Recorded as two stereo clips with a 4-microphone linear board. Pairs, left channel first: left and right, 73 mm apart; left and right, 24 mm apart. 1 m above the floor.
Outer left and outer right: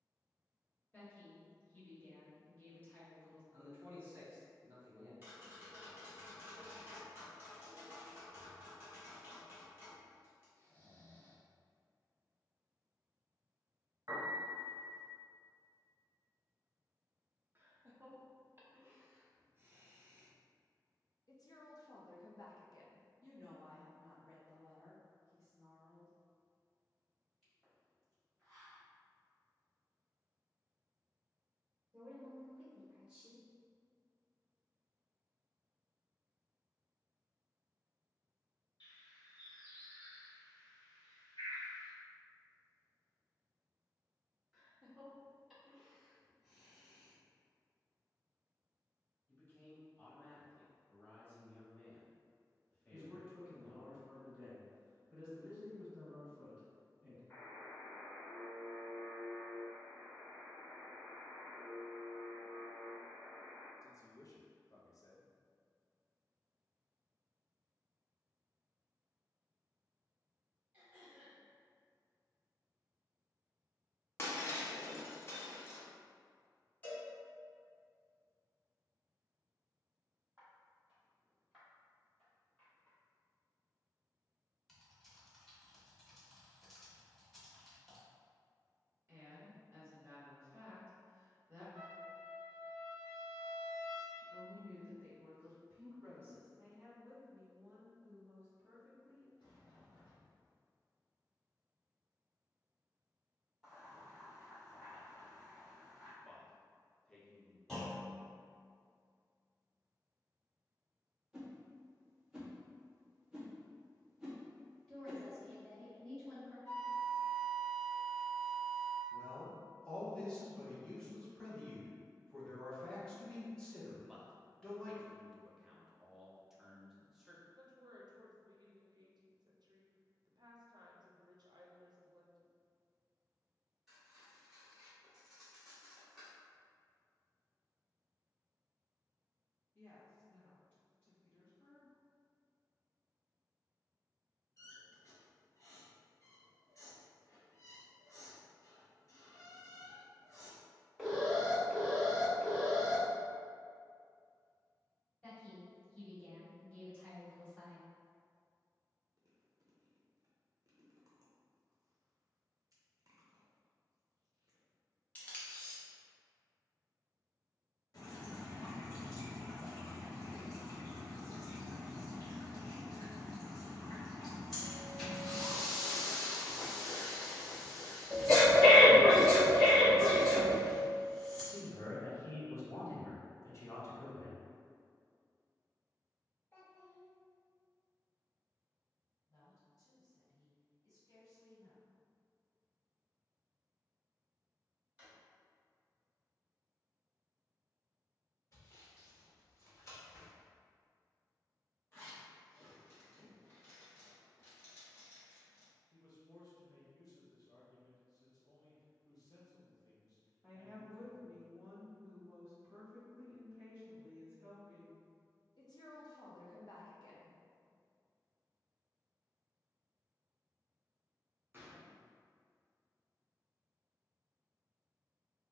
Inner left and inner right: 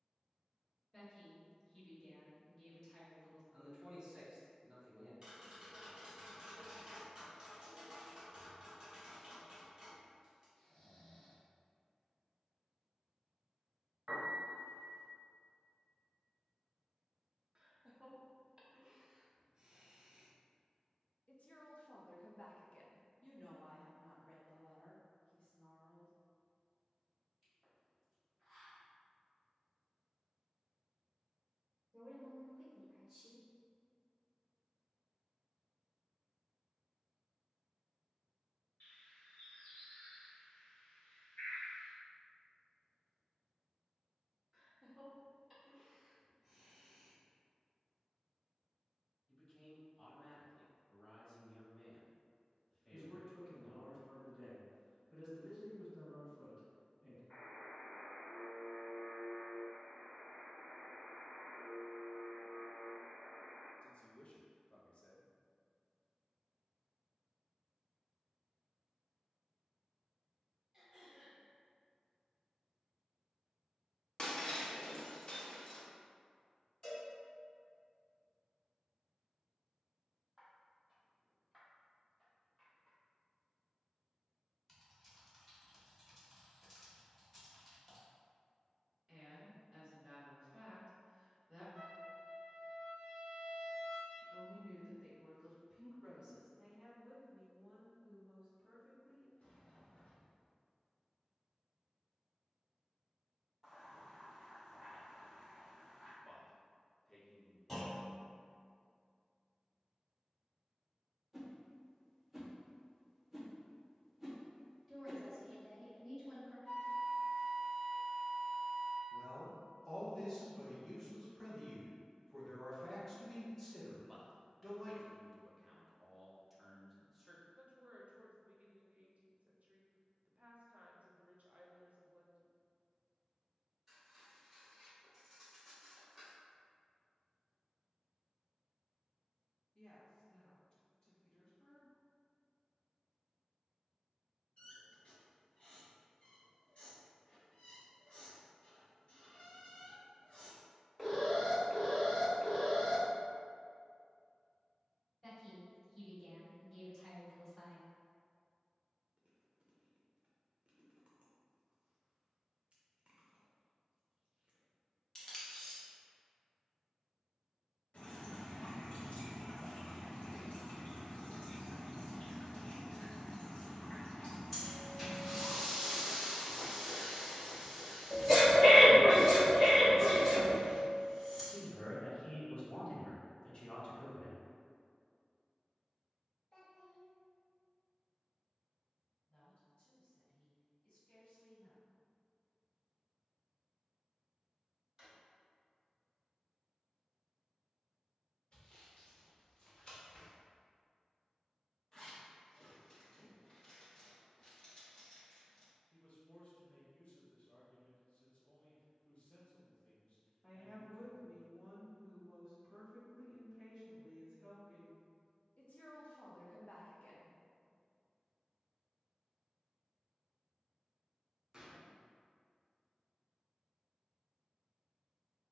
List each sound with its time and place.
0.9 s a woman speaking: 25° left (ahead or behind), 1.2 m
3.5 s a man speaking: 30° right (ahead or behind), 0.7 m
5.2 s tapping: 30° right (ahead or behind), 1.6 m
10.6 s snoring: 25° left (ahead or behind), 0.6 m
14.1 s a piano: 45° right (ahead or behind), 1.2 m
17.6 s laughter: 30° right (ahead or behind), 0.6 m
21.3 s a woman speaking: 60° left (ahead or behind), 0.5 m
23.2 s a woman speaking: 55° left (ahead or behind), 1.3 m
27.4 s a pop: centre (ahead or behind), 1.6 m
31.9 s a woman speaking: 20° right (ahead or behind), 1.7 m
38.8 s a bird: 85° left, 0.9 m
44.5 s laughter: 5° right (ahead or behind), 1.3 m
49.3 s a man speaking: 30° left (ahead or behind), 1.3 m
52.9 s a man speaking: 10° right (ahead or behind), 1.3 m
57.3 s a buzzer: 25° left (ahead or behind), 0.7 m
63.8 s a man speaking: 50° left (ahead or behind), 0.6 m
70.7 s throat clearing: 20° right (ahead or behind), 1.0 m
74.2 s breaking glass: 35° left (ahead or behind), 0.5 m
76.8 s a cowbell: 20° left (ahead or behind), 1.8 m
80.4 s footsteps: 25° right (ahead or behind), 1.7 m; by 83.0 s 25° left (ahead or behind), 1.5 m
84.7 s typing on a keyboard: 5° left (ahead or behind), 0.8 m
89.1 s a woman speaking: 35° right (ahead or behind), 1.8 m
91.7 s a trumpet: 10° right (ahead or behind), 1.0 m
94.2 s a woman speaking: 30° right (ahead or behind), 1.8 m
96.6 s a woman speaking: 30° right (ahead or behind), 1.5 m
99.4 s a sliding door: 90° left, 0.9 m
103.6 s boiling: 10° right (ahead or behind), 1.3 m
106.2 s a man speaking: 10° left (ahead or behind), 0.9 m
107.7 s a clunk: 10° left (ahead or behind), 1.2 m
111.3 s a whoosh: 10° right (ahead or behind), 0.9 m
114.9 s a woman speaking: 10° left (ahead or behind), 1.6 m
116.7 s a flute: 35° left (ahead or behind), 1.1 m
119.1 s a man speaking: 10° left (ahead or behind), 0.8 m
124.1 s a man speaking: 5° right (ahead or behind), 0.6 m
127.6 s a woman speaking: 70° right (ahead or behind), 0.5 m
133.9 s cutlery clinking: 5° right (ahead or behind), 1.5 m
139.8 s a woman speaking: 30° left (ahead or behind), 0.8 m
144.6 s a squeak: 45° left (ahead or behind), 1.8 m
151.0 s an alarm: centre (ahead or behind), 1.6 m
155.2 s a woman speaking: 15° left (ahead or behind), 1.9 m
159.2 s chewing: 50° right (ahead or behind), 0.7 m
165.2 s tape being pulled: 20° left (ahead or behind), 0.7 m
167.9 s dripping: 60° left (ahead or behind), 1.1 m
174.5 s breathing: centre (ahead or behind), 1.4 m
181.4 s a man speaking: 40° left (ahead or behind), 0.9 m
186.5 s a child speaking: 30° left (ahead or behind), 0.8 m
189.3 s a woman speaking: 55° left (ahead or behind), 1.5 m
195.0 s a drawer: 20° right (ahead or behind), 1.7 m
198.5 s sawing: 45° left (ahead or behind), 0.9 m
201.9 s a zipper: 30° left (ahead or behind), 1.2 m
205.9 s a man speaking: 55° left (ahead or behind), 0.9 m
210.4 s a woman speaking: 25° right (ahead or behind), 1.8 m
215.6 s a woman speaking: 65° left (ahead or behind), 0.8 m
221.5 s a gunshot: 30° right (ahead or behind), 0.6 m